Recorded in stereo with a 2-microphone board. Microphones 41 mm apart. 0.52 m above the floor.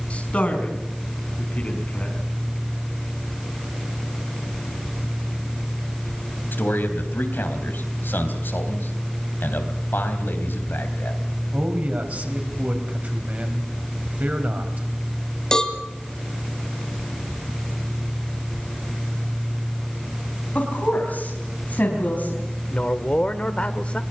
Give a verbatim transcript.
Stone, repeated the cat. Story of the Three Calendars, Sons of Sultans, and of the Five Ladies of Baghdad. Oh yes, it would, countryman. Fear not. Of course, said Wilson. Nor war nor battle, son.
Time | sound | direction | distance
0.1 | a man speaking | 35° left (ahead or behind) | 5 m
6.5 | a man speaking | 60° left (ahead or behind) | 3.5 m
11.5 | a man speaking | 45° right (ahead or behind) | 3.5 m
15.5 | a cowbell | 20° left (ahead or behind) | 1.9 m
20.6 | a woman speaking | 50° left (ahead or behind) | 4 m
22.7 | a man speaking | 30° left (ahead or behind) | 1.4 m